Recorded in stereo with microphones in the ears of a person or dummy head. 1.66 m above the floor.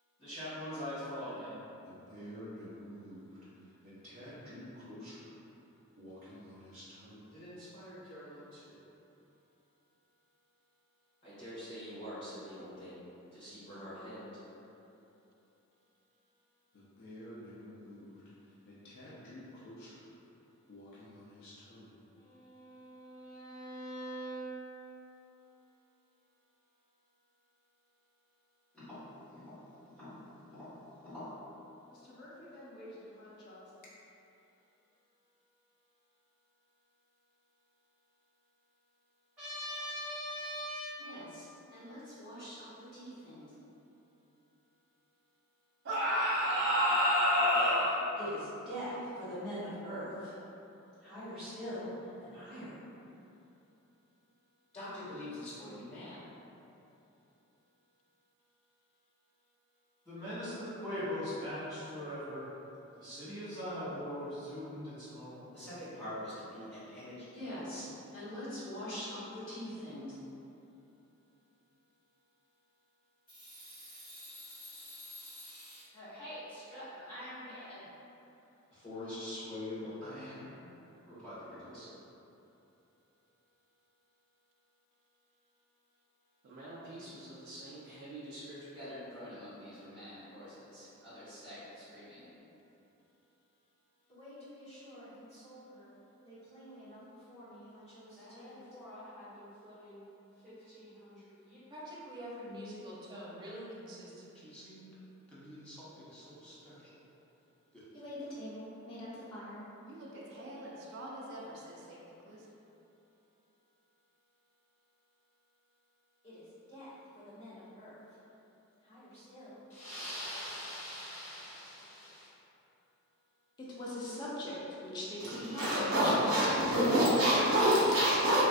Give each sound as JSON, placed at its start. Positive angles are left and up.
{"t": 0.2, "sound": "a man speaking", "side_deg": 30, "distance_m": 1.8}
{"t": 1.8, "sound": "a man speaking", "side_deg": -35, "distance_m": 0.8}
{"t": 7.2, "sound": "a man speaking", "side_deg": 15, "distance_m": 1.7}
{"t": 11.2, "sound": "a man speaking", "side_deg": 40, "distance_m": 1.6}
{"t": 16.7, "sound": "a man speaking", "side_deg": 65, "distance_m": 0.6}
{"t": 22.2, "sound": "a violin", "side_deg": 0, "distance_m": 1.4}
{"t": 28.7, "sound": "tapping", "side_deg": 5, "distance_m": 1.6}
{"t": 31.9, "sound": "a woman speaking", "side_deg": 65, "distance_m": 1.1}
{"t": 33.8, "sound": "a finger snap", "side_deg": 50, "distance_m": 0.6}
{"t": 39.4, "sound": "a trumpet", "side_deg": -5, "distance_m": 0.8}
{"t": 41.0, "sound": "a woman speaking", "side_deg": 50, "distance_m": 1.3}
{"t": 45.9, "sound": "a scream", "side_deg": -75, "distance_m": 1.2}
{"t": 48.2, "sound": "a woman speaking", "side_deg": -5, "distance_m": 1.5}
{"t": 54.7, "sound": "a man speaking", "side_deg": 35, "distance_m": 1.1}
{"t": 60.0, "sound": "a man speaking", "side_deg": 0, "distance_m": 1.8}
{"t": 65.5, "sound": "a man speaking", "side_deg": 10, "distance_m": 0.7}
{"t": 67.3, "sound": "a woman speaking", "side_deg": 80, "distance_m": 1.4}
{"t": 73.3, "sound": "keys jangling", "side_deg": 45, "distance_m": 1.8}
{"t": 75.9, "sound": "a woman speaking", "side_deg": 25, "distance_m": 1.4}
{"t": 78.7, "sound": "a man speaking", "side_deg": 35, "distance_m": 1.3}
{"t": 80.0, "sound": "a man speaking", "side_deg": 5, "distance_m": 1.2}
{"t": 86.4, "sound": "a man speaking", "side_deg": -60, "distance_m": 0.5}
{"t": 88.7, "sound": "a man speaking", "side_deg": 10, "distance_m": 1.4}
{"t": 94.1, "sound": "a woman speaking", "side_deg": 35, "distance_m": 1.1}
{"t": 98.1, "sound": "a woman speaking", "side_deg": 5, "distance_m": 1.4}
{"t": 101.7, "sound": "a woman speaking", "side_deg": -25, "distance_m": 0.6}
{"t": 104.3, "sound": "a man speaking", "side_deg": 10, "distance_m": 0.9}
{"t": 107.9, "sound": "a woman speaking", "side_deg": 30, "distance_m": 1.1}
{"t": 109.8, "sound": "a woman speaking", "side_deg": -65, "distance_m": 0.5}
{"t": 116.2, "sound": "a woman speaking", "side_deg": 35, "distance_m": 0.9}
{"t": 119.7, "sound": "a splash", "side_deg": 15, "distance_m": 1.2}
{"t": 123.6, "sound": "a woman speaking", "side_deg": 25, "distance_m": 0.7}
{"t": 125.2, "sound": "a zipper", "side_deg": -80, "distance_m": 1.0}